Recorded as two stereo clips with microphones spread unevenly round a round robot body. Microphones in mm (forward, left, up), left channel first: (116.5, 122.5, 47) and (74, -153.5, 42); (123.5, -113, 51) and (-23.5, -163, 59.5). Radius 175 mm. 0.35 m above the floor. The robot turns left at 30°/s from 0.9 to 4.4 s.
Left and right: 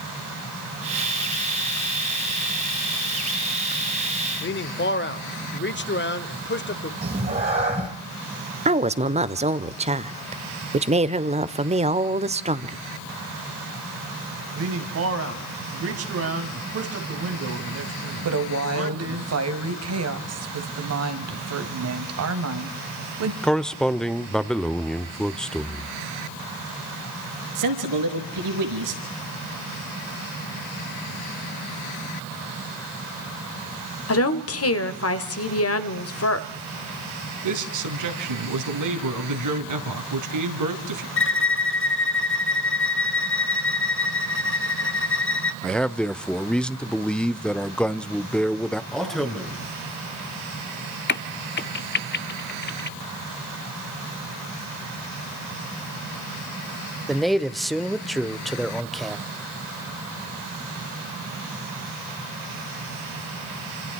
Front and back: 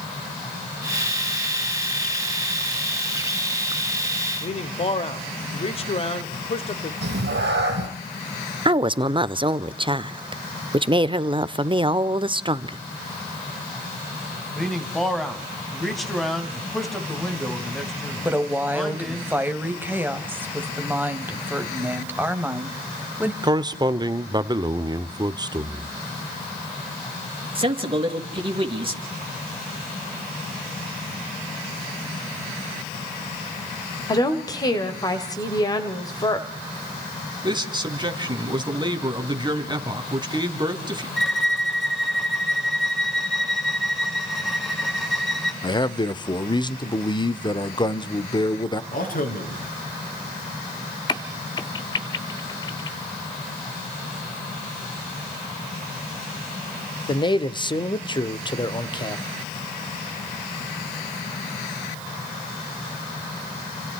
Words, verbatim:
Leaning far out, he reached around, pushed up the... I was my mother's only child, which made her love for me all the stronger. Leaning far out, he reached around, pushed up the window of the next room. But a wild and fiery chaos was the mind of Ferdinand Armine when... Corresponding Babylonian folk story. Sensible little pitty-witties. I don't care if I see the animal's fur. This subjection was the labor of the German epoch, which gave birth to... I have, therefore, reason to believe that our guns will bear without... Auto mode. The natives soon withdrew to their own camp.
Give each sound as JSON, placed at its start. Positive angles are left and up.
{"t": 4.4, "sound": "a man speaking", "azimuth_deg": 50, "distance_m": 1.6}
{"t": 7.0, "sound": "a cat meowing", "azimuth_deg": -170, "distance_m": 2.5}
{"t": 8.7, "sound": "a woman speaking", "azimuth_deg": -140, "distance_m": 0.9}
{"t": 14.6, "sound": "a man speaking", "azimuth_deg": -70, "distance_m": 3.5}
{"t": 18.2, "sound": "a woman speaking", "azimuth_deg": -85, "distance_m": 2.5}
{"t": 23.4, "sound": "a man speaking", "azimuth_deg": 170, "distance_m": 0.9}
{"t": 27.6, "sound": "a man speaking", "azimuth_deg": -105, "distance_m": 5.5}
{"t": 34.1, "sound": "a woman speaking", "azimuth_deg": 80, "distance_m": 1.8}
{"t": 37.4, "sound": "a man speaking", "azimuth_deg": -100, "distance_m": 3.5}
{"t": 41.2, "sound": "a violin", "azimuth_deg": 105, "distance_m": 0.8}
{"t": 45.6, "sound": "a man speaking", "azimuth_deg": -5, "distance_m": 0.9}
{"t": 48.9, "sound": "a man speaking", "azimuth_deg": -10, "distance_m": 6.0}
{"t": 51.1, "sound": "a crack", "azimuth_deg": 60, "distance_m": 0.7}
{"t": 57.1, "sound": "a man speaking", "azimuth_deg": -10, "distance_m": 1.2}